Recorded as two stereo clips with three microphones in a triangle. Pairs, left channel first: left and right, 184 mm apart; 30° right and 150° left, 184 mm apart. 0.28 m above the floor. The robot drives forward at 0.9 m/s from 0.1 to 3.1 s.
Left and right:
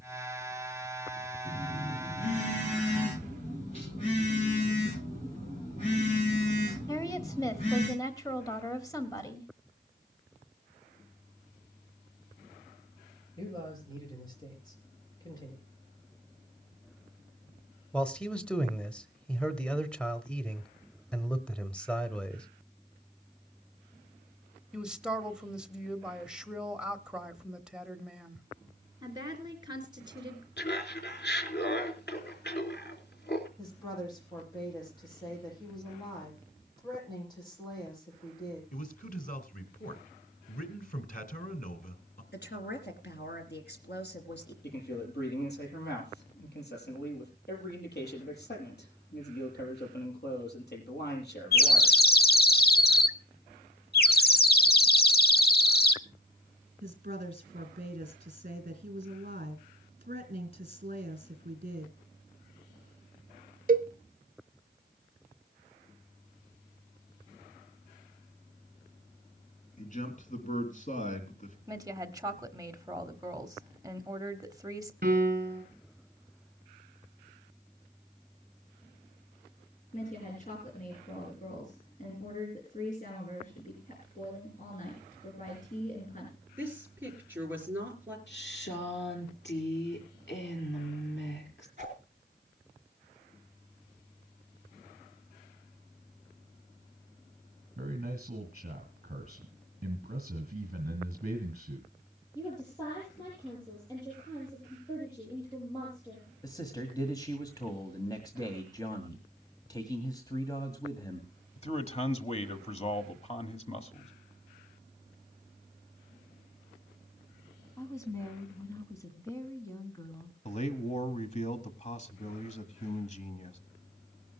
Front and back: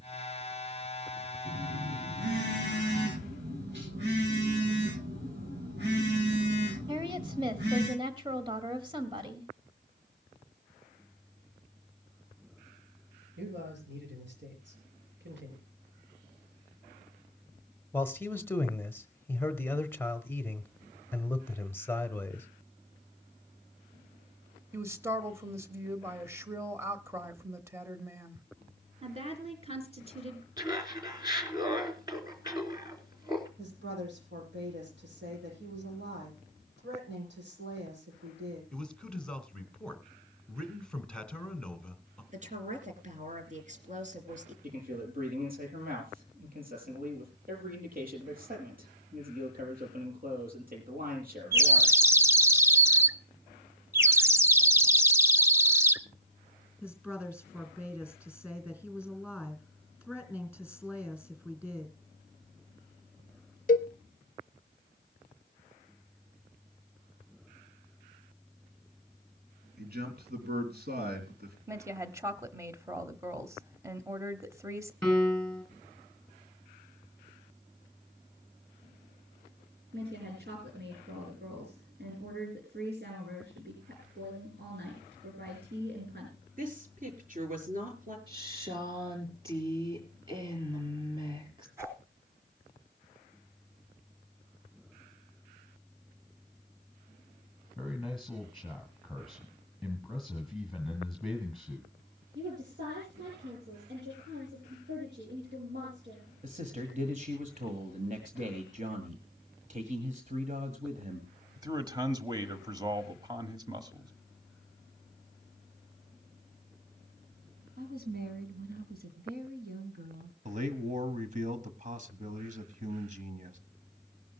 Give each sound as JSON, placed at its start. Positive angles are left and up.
{"t": 1.4, "sound": "a phone buzzing", "azimuth_deg": 140, "distance_m": 7.0}
{"t": 6.9, "sound": "a woman speaking", "azimuth_deg": 135, "distance_m": 1.3}
{"t": 13.4, "sound": "a man speaking", "azimuth_deg": 155, "distance_m": 7.5}
{"t": 17.9, "sound": "a man speaking", "azimuth_deg": 20, "distance_m": 0.9}
{"t": 24.7, "sound": "a man speaking", "azimuth_deg": -165, "distance_m": 0.9}
{"t": 29.0, "sound": "a woman speaking", "azimuth_deg": -155, "distance_m": 3.5}
{"t": 30.6, "sound": "laughter", "azimuth_deg": 85, "distance_m": 4.0}
{"t": 33.6, "sound": "a woman speaking", "azimuth_deg": 155, "distance_m": 10.0}
{"t": 38.7, "sound": "a man speaking", "azimuth_deg": 55, "distance_m": 2.0}
{"t": 42.3, "sound": "a woman speaking", "azimuth_deg": 105, "distance_m": 3.0}
{"t": 44.6, "sound": "a man speaking", "azimuth_deg": 115, "distance_m": 6.0}
{"t": 51.5, "sound": "a bird", "azimuth_deg": 75, "distance_m": 0.6}
{"t": 56.8, "sound": "a woman speaking", "azimuth_deg": -125, "distance_m": 3.0}
{"t": 63.7, "sound": "a cowbell", "azimuth_deg": -65, "distance_m": 0.6}
{"t": 69.8, "sound": "a man speaking", "azimuth_deg": 130, "distance_m": 3.0}
{"t": 71.7, "sound": "a woman speaking", "azimuth_deg": -145, "distance_m": 1.1}
{"t": 75.0, "sound": "a piano", "azimuth_deg": -115, "distance_m": 2.0}
{"t": 79.9, "sound": "a woman speaking", "azimuth_deg": 130, "distance_m": 5.0}
{"t": 86.6, "sound": "a woman speaking", "azimuth_deg": -170, "distance_m": 5.5}
{"t": 88.3, "sound": "a woman speaking", "azimuth_deg": 85, "distance_m": 5.5}
{"t": 91.8, "sound": "a whoosh", "azimuth_deg": -135, "distance_m": 5.0}
{"t": 97.8, "sound": "a man speaking", "azimuth_deg": -120, "distance_m": 1.7}
{"t": 102.3, "sound": "a woman speaking", "azimuth_deg": 155, "distance_m": 7.0}
{"t": 106.4, "sound": "a man speaking", "azimuth_deg": 150, "distance_m": 1.7}
{"t": 111.6, "sound": "a man speaking", "azimuth_deg": 100, "distance_m": 1.2}
{"t": 117.8, "sound": "a woman speaking", "azimuth_deg": 160, "distance_m": 2.5}
{"t": 120.5, "sound": "a man speaking", "azimuth_deg": 125, "distance_m": 1.4}